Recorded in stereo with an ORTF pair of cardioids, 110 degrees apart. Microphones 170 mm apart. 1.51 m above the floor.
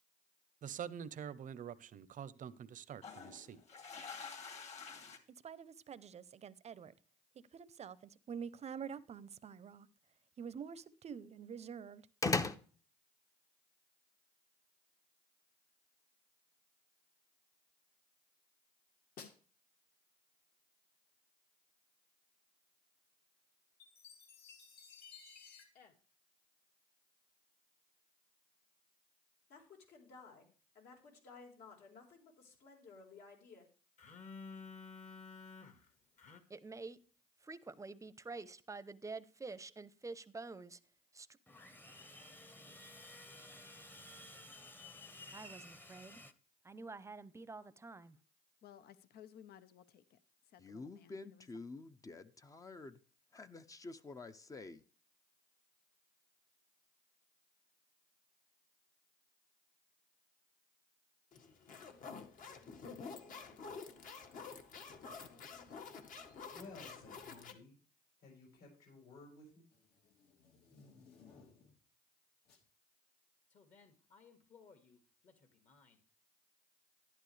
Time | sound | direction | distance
0.6 | a man speaking | 50° right | 0.7 m
3.0 | a toilet flushing | 40° left | 2.5 m
5.3 | a woman speaking | 40° right | 0.7 m
8.3 | a woman speaking | 40° right | 0.7 m
12.2 | a door slam | 20° left | 0.8 m
19.2 | a snare drum | 60° left | 2.5 m
23.8 | a chime | 70° left | 3.5 m
25.8 | a woman speaking | 60° left | 3 m
29.5 | a woman speaking | 70° left | 4.5 m
34.0 | a phone buzzing | 45° left | 1.9 m
36.5 | a woman speaking | 20° right | 0.8 m
41.5 | sawing | 10° left | 1.0 m
45.3 | a woman speaking | 15° right | 0.8 m
48.6 | a woman speaking | 70° left | 0.9 m
50.6 | a man speaking | 20° left | 0.7 m
61.3 | a zipper | 55° left | 1.7 m
66.5 | a woman speaking | 65° left | 6.5 m
69.7 | tape being pulled | 70° left | 3 m
73.5 | a man speaking | 45° left | 1.9 m